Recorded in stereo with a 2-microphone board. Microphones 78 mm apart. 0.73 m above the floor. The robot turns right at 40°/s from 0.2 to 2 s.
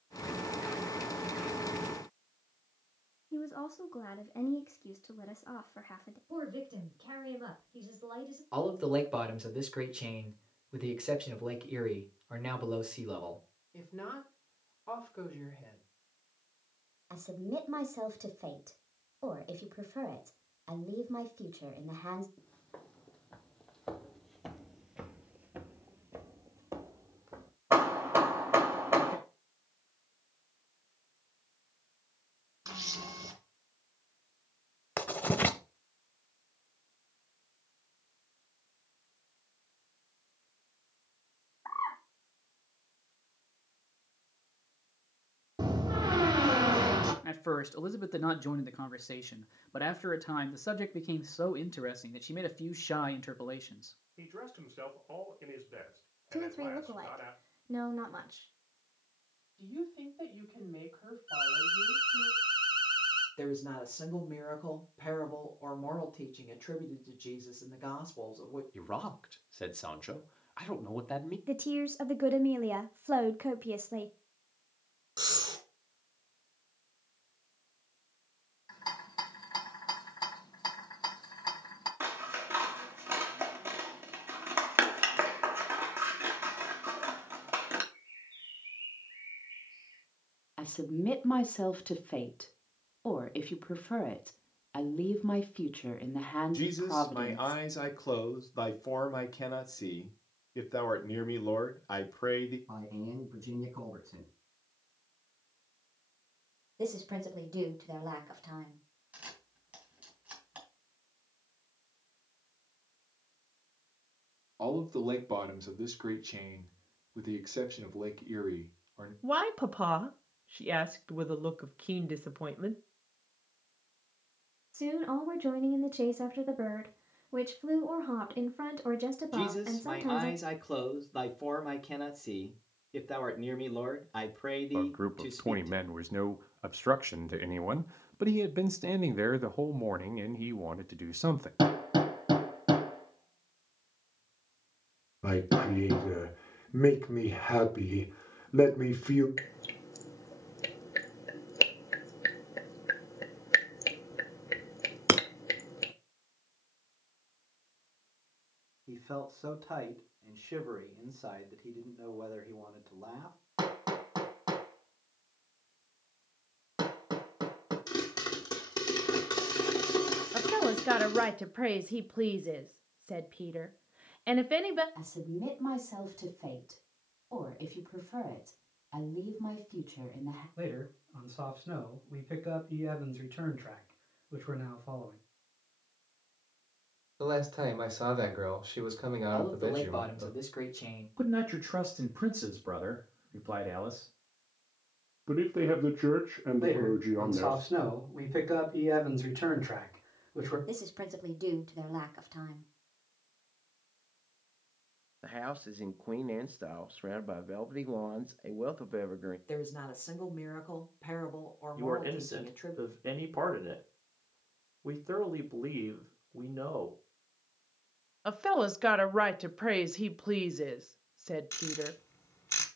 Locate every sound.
3.3 s a woman speaking: 40° left (ahead or behind), 0.8 m
6.3 s a woman speaking: 75° right (ahead or behind), 3.5 m
8.5 s a man speaking: 10° right (ahead or behind), 2 m
13.7 s a woman speaking: 20° left (ahead or behind), 2.5 m
17.1 s a woman speaking: 40° right (ahead or behind), 1.5 m
22.4 s footsteps: 20° left (ahead or behind), 1.8 m; by 27.5 s 40° right (ahead or behind), 1.3 m
27.7 s hammering: 35° right (ahead or behind), 2.5 m
32.6 s a camera shutter: 50° right (ahead or behind), 2.5 m
35.0 s writing: 25° left (ahead or behind), 0.7 m
41.6 s a bird: 50° left (ahead or behind), 1.9 m
45.6 s a door slam: 70° right (ahead or behind), 1.4 m
47.2 s a man speaking: 45° left (ahead or behind), 0.7 m
54.2 s a man speaking: 40° right (ahead or behind), 2.5 m
56.3 s a woman speaking: 50° right (ahead or behind), 1.4 m
59.6 s a woman speaking: 75° right (ahead or behind), 4 m
61.3 s an alarm: 85° right, 1.3 m
63.4 s a woman speaking: 25° left (ahead or behind), 2 m
68.7 s a man speaking: 15° left (ahead or behind), 1.1 m
71.5 s a woman speaking: 25° right (ahead or behind), 0.8 m
75.2 s breathing: 65° right (ahead or behind), 2 m
78.7 s a rattle: 70° left (ahead or behind), 1.1 m
82.0 s scissors: 30° right (ahead or behind), 1.4 m
87.9 s a bird: 65° right (ahead or behind), 3.5 m
90.6 s a woman speaking: 20° left (ahead or behind), 1.0 m
96.5 s a man speaking: 50° left (ahead or behind), 1.2 m
102.7 s a man speaking: 40° right (ahead or behind), 5.5 m
106.8 s a woman speaking: 55° right (ahead or behind), 3.5 m
109.1 s a camera shutter: 20° right (ahead or behind), 3 m
114.6 s a man speaking: 65° right (ahead or behind), 1.6 m
119.2 s a woman speaking: 20° right (ahead or behind), 0.6 m
124.7 s a woman speaking: 30° right (ahead or behind), 1.0 m
129.3 s a man speaking: 5° left (ahead or behind), 1.0 m
134.7 s a man speaking: 35° right (ahead or behind), 0.6 m
141.6 s hammering: 85° right, 4 m
145.2 s a man speaking: 40° left (ahead or behind), 1.5 m
149.4 s dripping: 45° left (ahead or behind), 0.6 m
155.1 s breaking glass: 35° right (ahead or behind), 0.8 m
158.9 s a man speaking: 45° right (ahead or behind), 1.9 m
163.6 s hammering: 70° right (ahead or behind), 2 m
167.9 s a pop: 60° left (ahead or behind), 1.9 m
170.3 s a woman speaking: 20° right (ahead or behind), 0.5 m
174.9 s a woman speaking: 40° right (ahead or behind), 5 m
180.6 s a man speaking: 30° right (ahead or behind), 3 m
187.2 s a man speaking: 70° right (ahead or behind), 1.9 m
189.3 s a man speaking: 45° left (ahead or behind), 2.5 m
191.2 s a man speaking: 35° right (ahead or behind), 1.1 m
195.3 s a man speaking: 35° right (ahead or behind), 0.9 m
196.6 s a man speaking: 40° right (ahead or behind), 5 m
200.7 s a woman speaking: 50° right (ahead or behind), 1.5 m
205.2 s a man speaking: 20° right (ahead or behind), 0.6 m
209.5 s a woman speaking: 25° left (ahead or behind), 1.7 m
211.8 s a man speaking: 40° right (ahead or behind), 1.7 m
218.2 s a woman speaking: 10° right (ahead or behind), 0.6 m
221.5 s a rattle: 35° left (ahead or behind), 1.2 m